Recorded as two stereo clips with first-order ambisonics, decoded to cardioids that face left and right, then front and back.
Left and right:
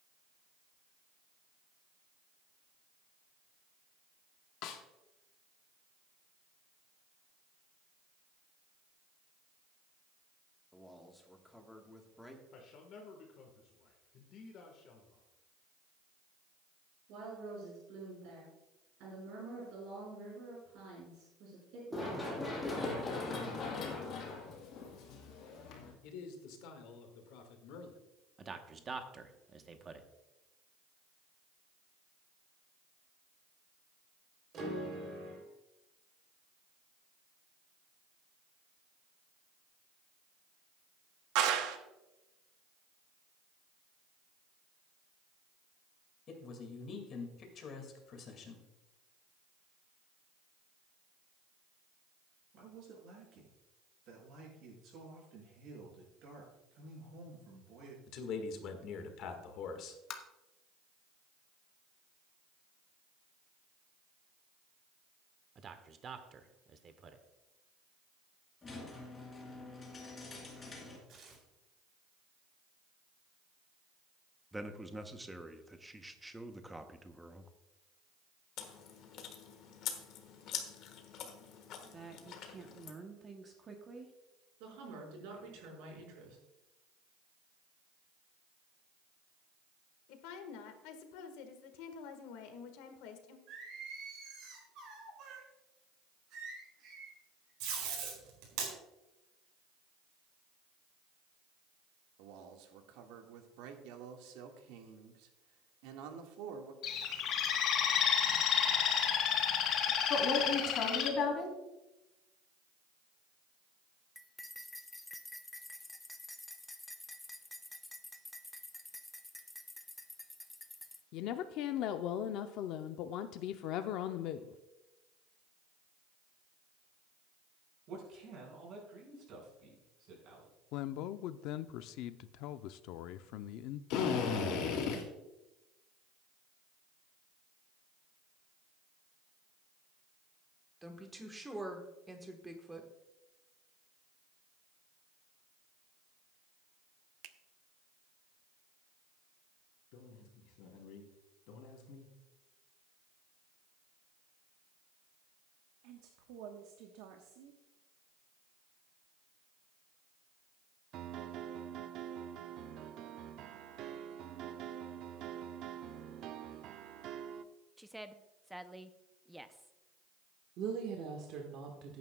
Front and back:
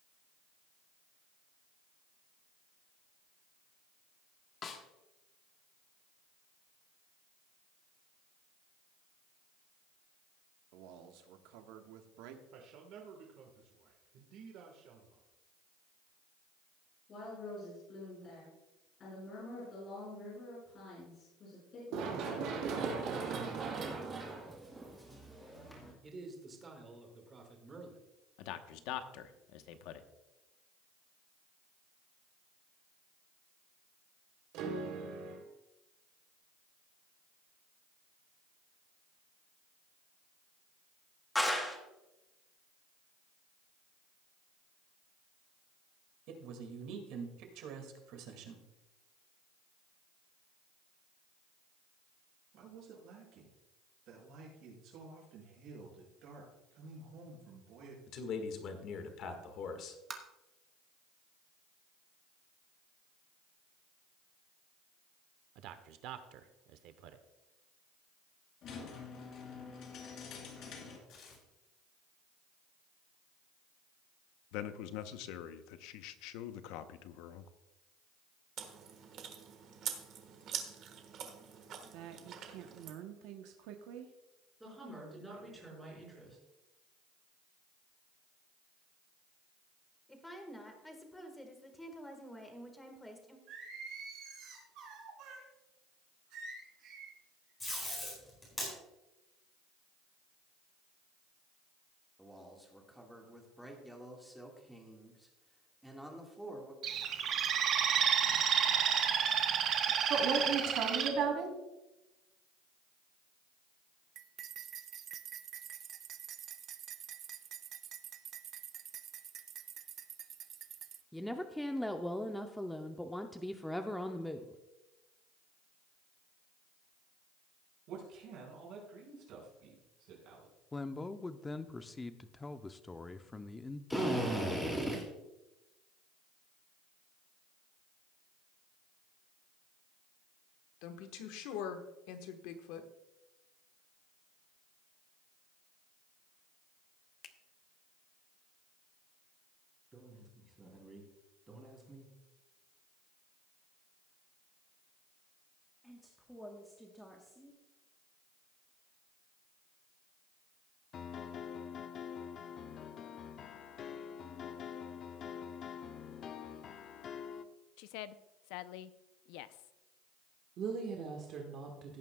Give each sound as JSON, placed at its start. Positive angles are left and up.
{"t": 4.6, "sound": "a snare drum", "azimuth_deg": 60, "distance_m": 1.0}
{"t": 10.7, "sound": "a man speaking", "azimuth_deg": 180, "distance_m": 1.3}
{"t": 12.5, "sound": "a man speaking", "azimuth_deg": 140, "distance_m": 1.4}
{"t": 17.1, "sound": "a woman speaking", "azimuth_deg": -60, "distance_m": 5.5}
{"t": 21.9, "sound": "running footsteps", "azimuth_deg": 175, "distance_m": 2.5}
{"t": 26.0, "sound": "a man speaking", "azimuth_deg": 110, "distance_m": 1.8}
{"t": 28.4, "sound": "a man speaking", "azimuth_deg": -20, "distance_m": 1.0}
{"t": 34.5, "sound": "a piano", "azimuth_deg": -150, "distance_m": 3.0}
{"t": 41.4, "sound": "a clap", "azimuth_deg": -85, "distance_m": 1.1}
{"t": 46.3, "sound": "a man speaking", "azimuth_deg": 145, "distance_m": 2.0}
{"t": 52.5, "sound": "a man speaking", "azimuth_deg": -135, "distance_m": 6.0}
{"t": 58.1, "sound": "a man speaking", "azimuth_deg": 50, "distance_m": 1.6}
{"t": 60.1, "sound": "tapping", "azimuth_deg": 120, "distance_m": 1.1}
{"t": 65.5, "sound": "a man speaking", "azimuth_deg": -150, "distance_m": 0.8}
{"t": 68.6, "sound": "a squeak", "azimuth_deg": 25, "distance_m": 1.9}
{"t": 71.1, "sound": "tearing paper", "azimuth_deg": -40, "distance_m": 3.0}
{"t": 74.5, "sound": "a man speaking", "azimuth_deg": -5, "distance_m": 0.8}
{"t": 78.6, "sound": "chewing", "azimuth_deg": 130, "distance_m": 1.4}
{"t": 81.9, "sound": "a woman speaking", "azimuth_deg": -160, "distance_m": 0.9}
{"t": 84.6, "sound": "a woman speaking", "azimuth_deg": -95, "distance_m": 5.5}
{"t": 90.1, "sound": "a woman speaking", "azimuth_deg": 85, "distance_m": 1.5}
{"t": 93.5, "sound": "singing", "azimuth_deg": -135, "distance_m": 4.5}
{"t": 97.6, "sound": "tape being pulled", "azimuth_deg": -80, "distance_m": 4.5}
{"t": 102.2, "sound": "a man speaking", "azimuth_deg": -90, "distance_m": 1.7}
{"t": 106.8, "sound": "a bird", "azimuth_deg": 130, "distance_m": 1.1}
{"t": 110.1, "sound": "a woman speaking", "azimuth_deg": 140, "distance_m": 3.0}
{"t": 114.2, "sound": "cutlery clinking", "azimuth_deg": 170, "distance_m": 0.5}
{"t": 121.1, "sound": "a woman speaking", "azimuth_deg": 85, "distance_m": 0.5}
{"t": 127.9, "sound": "a man speaking", "azimuth_deg": -140, "distance_m": 5.0}
{"t": 130.7, "sound": "a man speaking", "azimuth_deg": 75, "distance_m": 0.5}
{"t": 133.9, "sound": "a drill", "azimuth_deg": 85, "distance_m": 2.0}
{"t": 140.8, "sound": "a woman speaking", "azimuth_deg": -5, "distance_m": 1.3}
{"t": 147.2, "sound": "a finger snap", "azimuth_deg": -60, "distance_m": 0.7}
{"t": 149.9, "sound": "a man speaking", "azimuth_deg": 105, "distance_m": 3.0}
{"t": 155.8, "sound": "a woman speaking", "azimuth_deg": -90, "distance_m": 1.1}
{"t": 160.9, "sound": "a piano", "azimuth_deg": -55, "distance_m": 0.6}
{"t": 167.8, "sound": "a woman speaking", "azimuth_deg": 0, "distance_m": 0.5}
{"t": 170.6, "sound": "a woman speaking", "azimuth_deg": -130, "distance_m": 1.3}